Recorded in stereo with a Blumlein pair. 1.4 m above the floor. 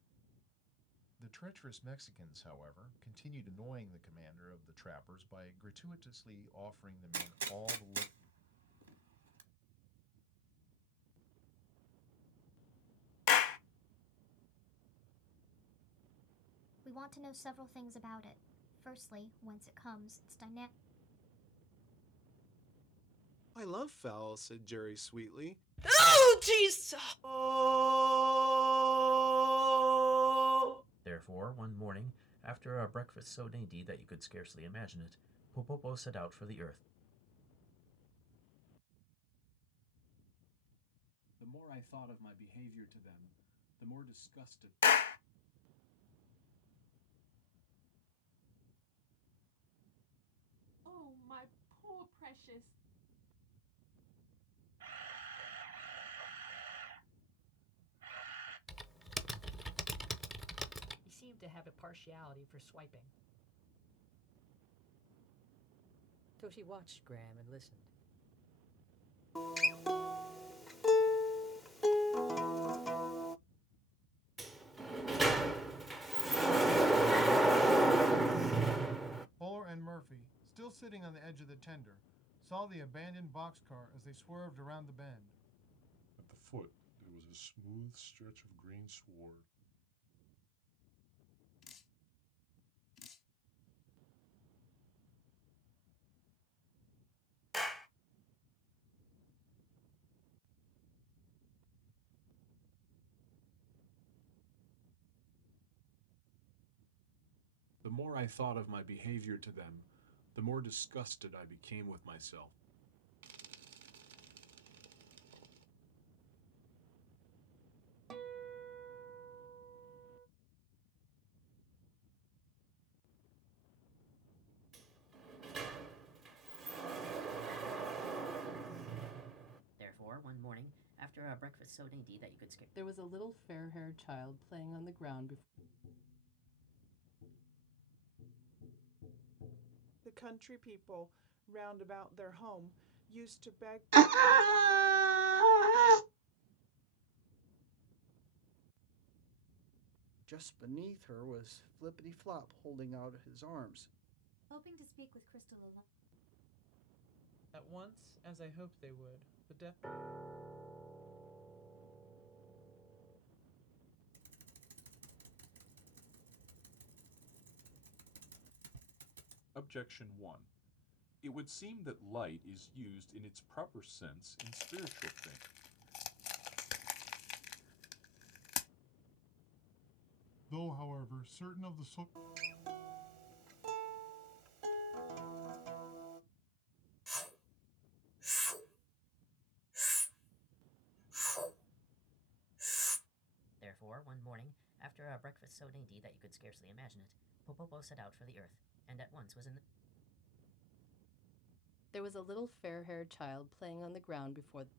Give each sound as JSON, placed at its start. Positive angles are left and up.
{"t": 1.2, "sound": "a man speaking", "azimuth_deg": 5, "distance_m": 0.8}
{"t": 7.1, "sound": "a gunshot", "azimuth_deg": -70, "distance_m": 0.9}
{"t": 13.3, "sound": "a clap", "azimuth_deg": 45, "distance_m": 0.5}
{"t": 16.9, "sound": "a woman speaking", "azimuth_deg": 0, "distance_m": 0.8}
{"t": 23.6, "sound": "a man speaking", "azimuth_deg": 5, "distance_m": 0.5}
{"t": 25.8, "sound": "a shout", "azimuth_deg": 0, "distance_m": 0.6}
{"t": 27.2, "sound": "singing", "azimuth_deg": -10, "distance_m": 0.6}
{"t": 31.1, "sound": "a man speaking", "azimuth_deg": 5, "distance_m": 0.8}
{"t": 41.4, "sound": "a man speaking", "azimuth_deg": 65, "distance_m": 0.5}
{"t": 44.8, "sound": "a clap", "azimuth_deg": 60, "distance_m": 0.5}
{"t": 50.9, "sound": "a woman speaking", "azimuth_deg": -65, "distance_m": 0.9}
{"t": 54.8, "sound": "a camera shutter", "azimuth_deg": -65, "distance_m": 0.8}
{"t": 58.7, "sound": "typing on a keyboard", "azimuth_deg": 5, "distance_m": 0.6}
{"t": 61.0, "sound": "a man speaking", "azimuth_deg": 10, "distance_m": 0.7}
{"t": 66.4, "sound": "a man speaking", "azimuth_deg": -15, "distance_m": 0.6}
{"t": 69.3, "sound": "a guitar", "azimuth_deg": 5, "distance_m": 0.5}
{"t": 74.4, "sound": "a sliding door", "azimuth_deg": -5, "distance_m": 0.6}
{"t": 79.4, "sound": "a man speaking", "azimuth_deg": 0, "distance_m": 0.8}
{"t": 86.2, "sound": "a man speaking", "azimuth_deg": -45, "distance_m": 0.7}
{"t": 91.6, "sound": "dripping", "azimuth_deg": 30, "distance_m": 0.6}
{"t": 97.5, "sound": "a clap", "azimuth_deg": 5, "distance_m": 0.8}
{"t": 107.8, "sound": "a man speaking", "azimuth_deg": -65, "distance_m": 0.6}
{"t": 113.2, "sound": "frying", "azimuth_deg": -60, "distance_m": 0.6}
{"t": 118.1, "sound": "a guitar", "azimuth_deg": -25, "distance_m": 0.6}
{"t": 124.7, "sound": "a sliding door", "azimuth_deg": -20, "distance_m": 0.6}
{"t": 129.8, "sound": "a man speaking", "azimuth_deg": -60, "distance_m": 0.8}
{"t": 132.8, "sound": "a woman speaking", "azimuth_deg": 20, "distance_m": 0.6}
{"t": 135.6, "sound": "tapping", "azimuth_deg": 50, "distance_m": 0.5}
{"t": 140.1, "sound": "a woman speaking", "azimuth_deg": -15, "distance_m": 0.6}
{"t": 143.9, "sound": "a scream", "azimuth_deg": -55, "distance_m": 0.8}
{"t": 150.3, "sound": "a man speaking", "azimuth_deg": -40, "distance_m": 0.6}
{"t": 154.5, "sound": "a woman speaking", "azimuth_deg": -70, "distance_m": 0.9}
{"t": 157.5, "sound": "a woman speaking", "azimuth_deg": -15, "distance_m": 0.7}
{"t": 159.8, "sound": "a piano", "azimuth_deg": -5, "distance_m": 0.6}
{"t": 164.1, "sound": "typing on a keyboard", "azimuth_deg": -70, "distance_m": 0.9}
{"t": 169.6, "sound": "a man speaking", "azimuth_deg": 15, "distance_m": 0.6}
{"t": 174.4, "sound": "crushing", "azimuth_deg": 40, "distance_m": 0.5}
{"t": 180.5, "sound": "a man speaking", "azimuth_deg": 5, "distance_m": 0.8}
{"t": 182.2, "sound": "a guitar", "azimuth_deg": -45, "distance_m": 0.7}
{"t": 187.1, "sound": "a whoosh", "azimuth_deg": 0, "distance_m": 0.7}
{"t": 193.6, "sound": "a man speaking", "azimuth_deg": 5, "distance_m": 0.8}
{"t": 201.9, "sound": "a woman speaking", "azimuth_deg": 15, "distance_m": 0.6}